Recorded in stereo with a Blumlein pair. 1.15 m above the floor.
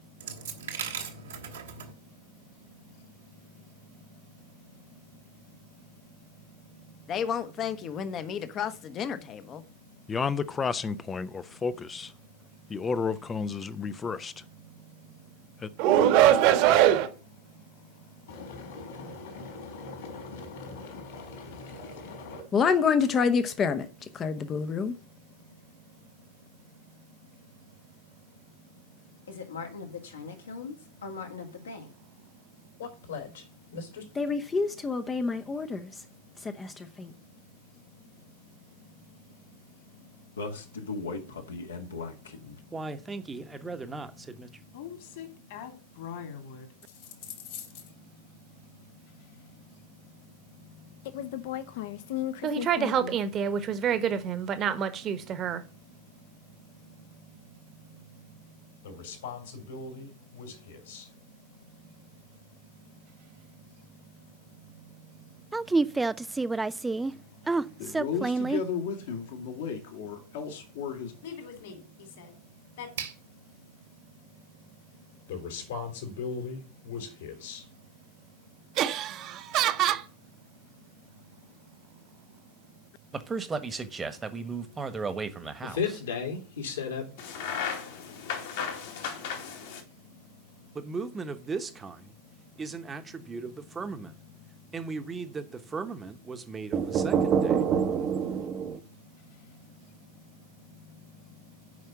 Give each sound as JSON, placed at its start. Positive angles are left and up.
{"t": 0.2, "sound": "a dropped coin", "azimuth_deg": -65, "distance_m": 1.6}
{"t": 7.1, "sound": "a woman speaking", "azimuth_deg": 30, "distance_m": 1.1}
{"t": 10.1, "sound": "a man speaking", "azimuth_deg": 20, "distance_m": 0.7}
{"t": 15.8, "sound": "a shout", "azimuth_deg": -45, "distance_m": 1.5}
{"t": 18.3, "sound": "boiling", "azimuth_deg": 55, "distance_m": 3.5}
{"t": 22.5, "sound": "a woman speaking", "azimuth_deg": 25, "distance_m": 0.9}
{"t": 29.3, "sound": "a woman speaking", "azimuth_deg": 70, "distance_m": 2.5}
{"t": 32.8, "sound": "a woman speaking", "azimuth_deg": 65, "distance_m": 3.5}
{"t": 34.1, "sound": "a woman speaking", "azimuth_deg": 15, "distance_m": 0.9}
{"t": 40.4, "sound": "a man speaking", "azimuth_deg": 70, "distance_m": 2.0}
{"t": 42.7, "sound": "a man speaking", "azimuth_deg": -10, "distance_m": 1.2}
{"t": 44.7, "sound": "a woman speaking", "azimuth_deg": 50, "distance_m": 3.0}
{"t": 46.8, "sound": "a dropped coin", "azimuth_deg": 55, "distance_m": 2.0}
{"t": 51.0, "sound": "a woman speaking", "azimuth_deg": 50, "distance_m": 1.2}
{"t": 52.4, "sound": "a woman speaking", "azimuth_deg": -30, "distance_m": 1.3}
{"t": 58.8, "sound": "a man speaking", "azimuth_deg": 60, "distance_m": 3.5}
{"t": 65.5, "sound": "a woman speaking", "azimuth_deg": -10, "distance_m": 0.5}
{"t": 67.8, "sound": "a man speaking", "azimuth_deg": 55, "distance_m": 2.0}
{"t": 71.2, "sound": "a woman speaking", "azimuth_deg": 55, "distance_m": 3.5}
{"t": 73.0, "sound": "a finger snap", "azimuth_deg": -60, "distance_m": 1.9}
{"t": 75.3, "sound": "a man speaking", "azimuth_deg": 55, "distance_m": 4.0}
{"t": 78.8, "sound": "laughter", "azimuth_deg": -35, "distance_m": 1.1}
{"t": 83.1, "sound": "a man speaking", "azimuth_deg": -15, "distance_m": 1.4}
{"t": 85.6, "sound": "a man speaking", "azimuth_deg": 65, "distance_m": 3.0}
{"t": 87.2, "sound": "a crack", "azimuth_deg": 55, "distance_m": 2.5}
{"t": 90.8, "sound": "a man speaking", "azimuth_deg": -15, "distance_m": 1.2}
{"t": 96.7, "sound": "knocking", "azimuth_deg": -30, "distance_m": 1.0}